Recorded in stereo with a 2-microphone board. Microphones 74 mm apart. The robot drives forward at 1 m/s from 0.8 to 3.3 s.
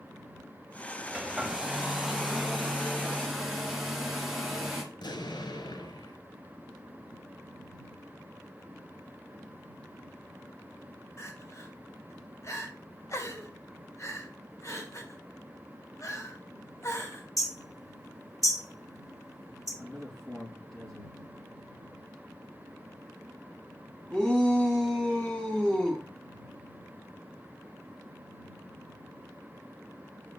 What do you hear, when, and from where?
1.1 s a hair dryer: 15° right (ahead or behind), 0.8 m; by 4.8 s 5° right (ahead or behind), 3 m
4.9 s an explosion: 80° left, 1.0 m
11.2 s crying: 45° left (ahead or behind), 1.9 m
17.4 s hammering: 50° left (ahead or behind), 4 m
19.8 s a man speaking: 5° left (ahead or behind), 4.5 m
24.1 s a shout: 10° left (ahead or behind), 2.5 m